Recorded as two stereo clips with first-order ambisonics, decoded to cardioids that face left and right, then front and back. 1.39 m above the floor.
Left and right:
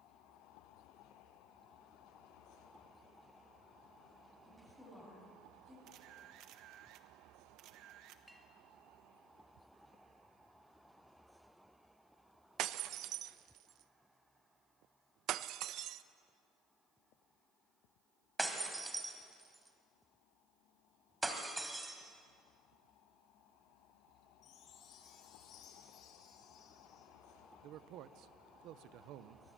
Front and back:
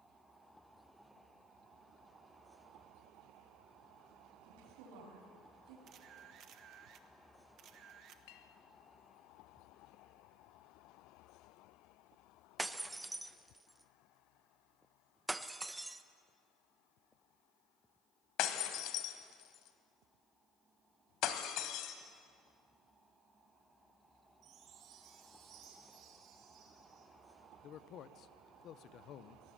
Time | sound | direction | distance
4.5 | a woman speaking | straight behind | 7 m
5.9 | a camera shutter | 130° right | 1.2 m
8.3 | a clink | straight ahead | 1.6 m
12.6 | breaking glass | 100° right | 0.6 m
18.4 | breaking glass | 10° right | 1.8 m
24.4 | a chime | 135° left | 2.5 m
27.6 | a man speaking | 50° right | 0.9 m